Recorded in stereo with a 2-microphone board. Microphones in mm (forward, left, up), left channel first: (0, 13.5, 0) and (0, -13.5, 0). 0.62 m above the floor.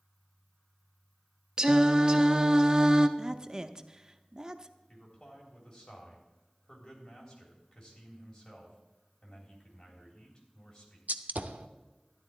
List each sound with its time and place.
1.6 s singing: 25° right (ahead or behind), 0.5 m
3.2 s a woman speaking: 25° right (ahead or behind), 0.6 m
4.9 s a man speaking: 20° left (ahead or behind), 3.5 m
11.1 s a gunshot: 75° right (ahead or behind), 0.6 m